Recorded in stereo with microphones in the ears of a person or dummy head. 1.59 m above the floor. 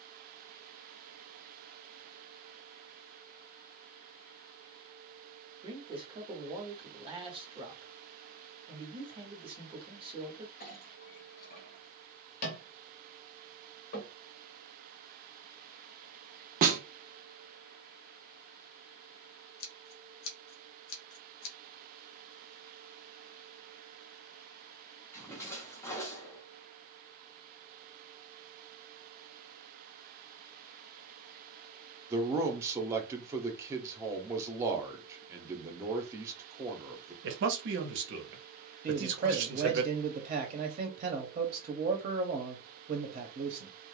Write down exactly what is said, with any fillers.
Drink this cup of water to the last drop, and the youth handed the simpleton a silver cup. The room selected for the kid's home was large and in the northeast corner of the... It must be understood that these questions have been... in with the pack, and I think Penno hopes to warp her along when the pack loosen.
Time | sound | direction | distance
5.6 | a man speaking | 30° right (ahead or behind) | 0.9 m
10.6 | a clink | 50° left (ahead or behind) | 0.9 m
16.6 | a snare drum | 45° right (ahead or behind) | 0.6 m
19.6 | scissors | 85° left | 0.8 m
25.1 | a splash | 10° left (ahead or behind) | 0.8 m
32.1 | a man speaking | 10° right (ahead or behind) | 0.6 m
37.2 | a man speaking | 70° right (ahead or behind) | 0.7 m
38.8 | a man speaking | 30° right (ahead or behind) | 0.7 m